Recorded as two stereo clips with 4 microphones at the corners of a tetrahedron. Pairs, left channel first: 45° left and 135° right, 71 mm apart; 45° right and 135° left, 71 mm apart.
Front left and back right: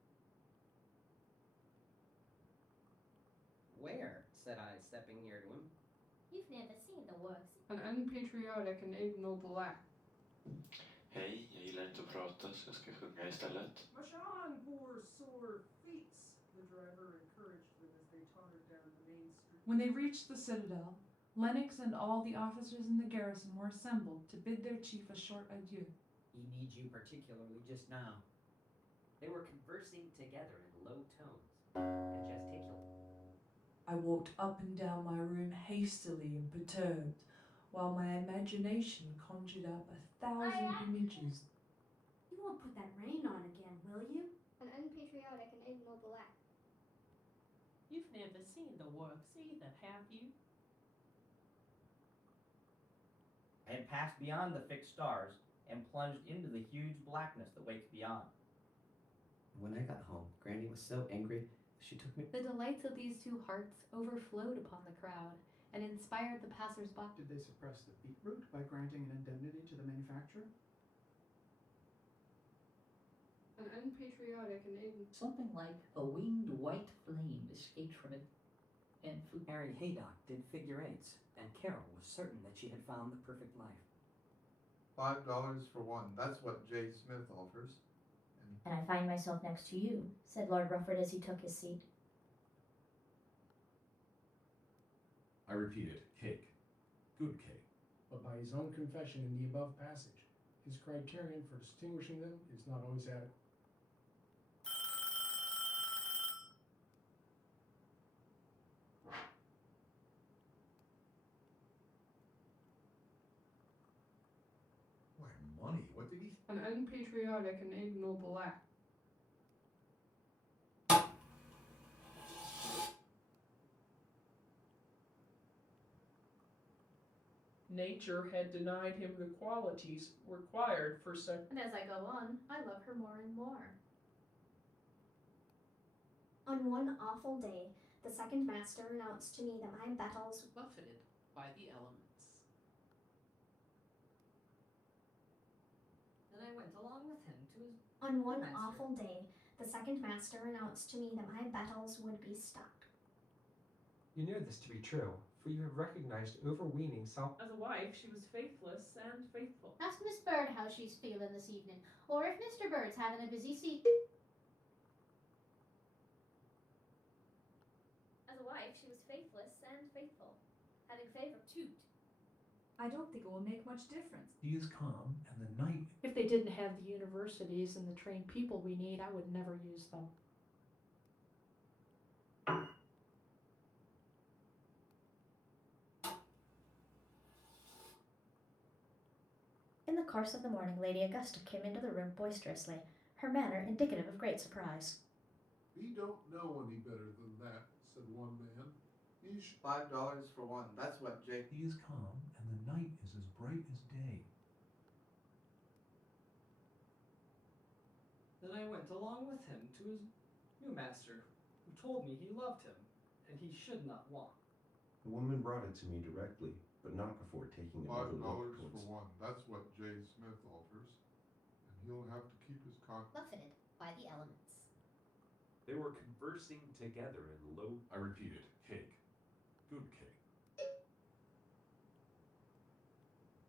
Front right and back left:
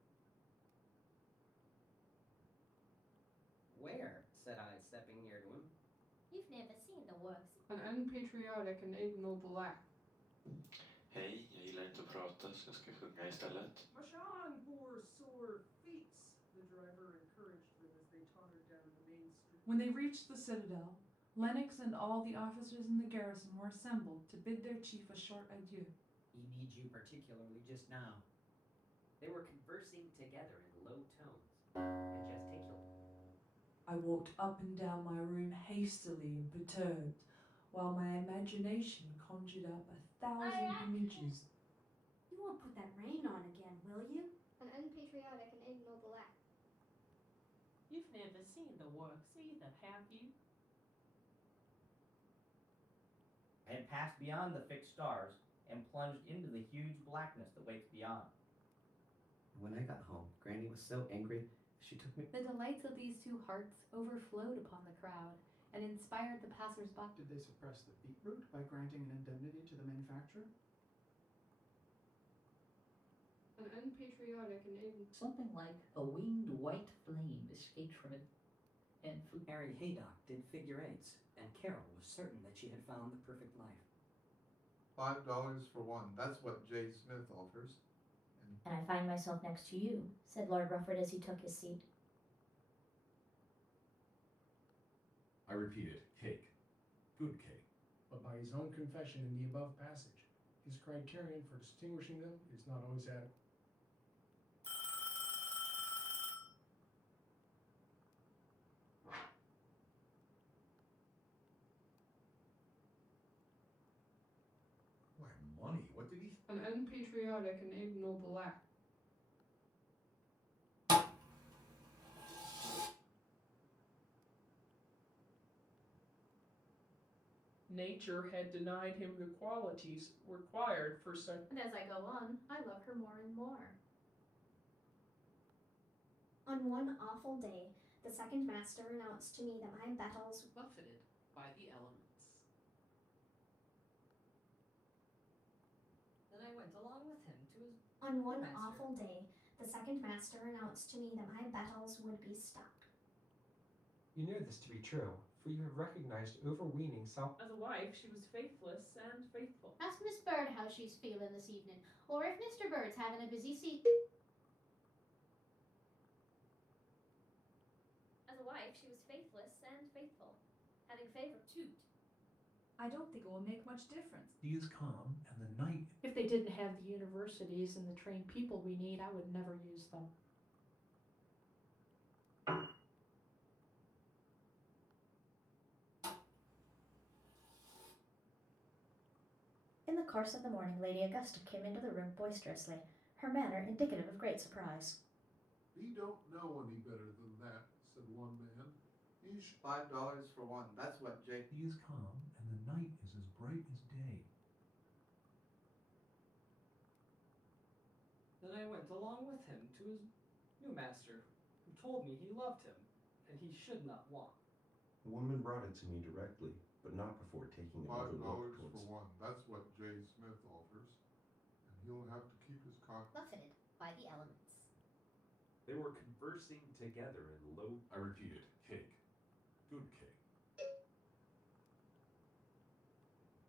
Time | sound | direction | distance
3.7 | a man speaking | 70° right | 0.7 m
6.3 | a woman speaking | 135° right | 0.6 m
7.7 | a woman speaking | 150° left | 1.0 m
10.4 | singing | 165° left | 1.0 m
13.9 | a woman speaking | 35° left | 1.1 m
19.7 | a woman speaking | 165° left | 0.7 m
26.3 | a man speaking | 170° right | 1.1 m
29.2 | a man speaking | 90° right | 0.7 m
31.8 | a guitar | 130° left | 1.5 m
33.9 | a woman speaking | 65° right | 0.9 m
40.4 | a child speaking | 60° left | 0.9 m
42.3 | a woman speaking | 85° left | 1.0 m
44.6 | a woman speaking | 90° left | 1.1 m
47.9 | a woman speaking | 150° left | 0.7 m
53.7 | a man speaking | 170° left | 1.6 m
59.5 | a man speaking | 130° left | 0.8 m
62.3 | a woman speaking | 115° left | 0.6 m
67.2 | a man speaking | 50° left | 1.3 m
73.6 | a woman speaking | 90° left | 1.4 m
75.1 | a man speaking | 105° right | 0.9 m
79.5 | a man speaking | 150° right | 0.9 m
85.0 | a man speaking | 40° left | 0.8 m
88.7 | a woman speaking | 45° left | 1.1 m
95.5 | a man speaking | 95° right | 1.3 m
98.1 | a man speaking | 45° left | 1.2 m
104.6 | a phone ringing | 110° left | 0.6 m
109.0 | a whoosh | 155° right | 1.7 m
115.2 | a man speaking | 80° left | 1.3 m
116.5 | a woman speaking | 110° right | 1.3 m
120.9 | a thud | 155° left | 0.6 m
127.7 | a woman speaking | 15° left | 0.9 m
131.5 | a woman speaking | 100° right | 1.0 m
136.5 | a woman speaking | 135° left | 1.6 m
140.6 | a woman speaking | 75° right | 0.7 m
146.3 | a man speaking | 165° left | 1.3 m
148.0 | a woman speaking | 125° left | 1.8 m
154.2 | a man speaking | 150° left | 1.5 m
157.4 | a woman speaking | 120° right | 0.9 m
159.8 | a woman speaking | 135° right | 1.3 m
163.8 | a cowbell | 85° left | 0.8 m
168.3 | a woman speaking | 40° left | 0.8 m
171.5 | a woman speaking | 155° left | 1.5 m
172.8 | a woman speaking | 175° left | 1.1 m
174.4 | a man speaking | 25° left | 0.8 m
176.0 | a woman speaking | 5° left | 0.6 m
182.5 | a piano | 140° left | 0.8 m
186.0 | a thud | 110° left | 1.0 m
189.9 | a woman speaking | 130° left | 0.7 m
195.8 | a man speaking | 170° right | 1.1 m
199.6 | a man speaking | 90° left | 1.2 m
201.5 | a man speaking | 125° left | 1.9 m
208.4 | a man speaking | 85° left | 0.9 m
215.0 | a man speaking | 170° left | 1.2 m
217.9 | a man speaking | 165° left | 0.8 m
223.1 | a woman speaking | 130° left | 1.0 m
225.7 | a man speaking | 55° right | 1.0 m
227.9 | a man speaking | 105° right | 0.9 m
230.6 | a cowbell | 75° left | 0.6 m